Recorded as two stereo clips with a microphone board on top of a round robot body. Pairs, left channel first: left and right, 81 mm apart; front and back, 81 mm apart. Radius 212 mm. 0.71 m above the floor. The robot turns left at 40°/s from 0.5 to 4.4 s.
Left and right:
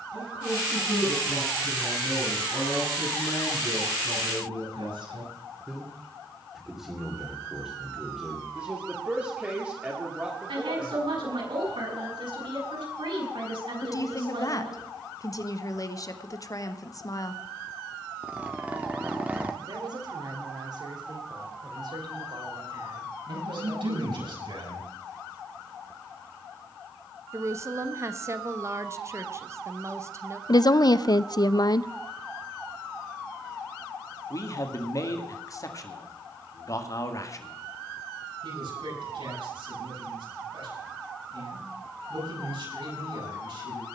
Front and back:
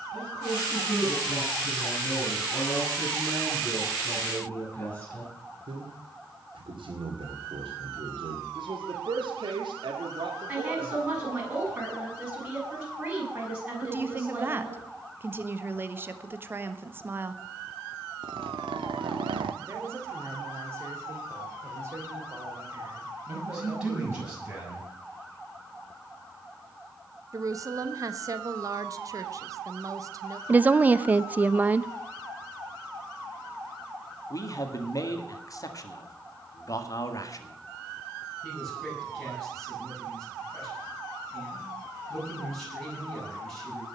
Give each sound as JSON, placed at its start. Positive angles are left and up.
{"t": 0.1, "sound": "a woman speaking", "azimuth_deg": 85, "distance_m": 9.0}
{"t": 5.7, "sound": "a man speaking", "azimuth_deg": -175, "distance_m": 2.5}
{"t": 8.6, "sound": "a man speaking", "azimuth_deg": -160, "distance_m": 2.5}
{"t": 10.5, "sound": "a woman speaking", "azimuth_deg": -105, "distance_m": 7.0}
{"t": 13.8, "sound": "a woman speaking", "azimuth_deg": 125, "distance_m": 1.6}
{"t": 18.2, "sound": "a zipper", "azimuth_deg": -165, "distance_m": 0.6}
{"t": 19.6, "sound": "a woman speaking", "azimuth_deg": -120, "distance_m": 4.0}
{"t": 23.3, "sound": "a man speaking", "azimuth_deg": -100, "distance_m": 7.0}
{"t": 27.3, "sound": "a woman speaking", "azimuth_deg": -140, "distance_m": 1.5}
{"t": 30.5, "sound": "a woman speaking", "azimuth_deg": 115, "distance_m": 0.8}
{"t": 34.3, "sound": "a man speaking", "azimuth_deg": 45, "distance_m": 2.0}
{"t": 38.4, "sound": "a man speaking", "azimuth_deg": -85, "distance_m": 8.5}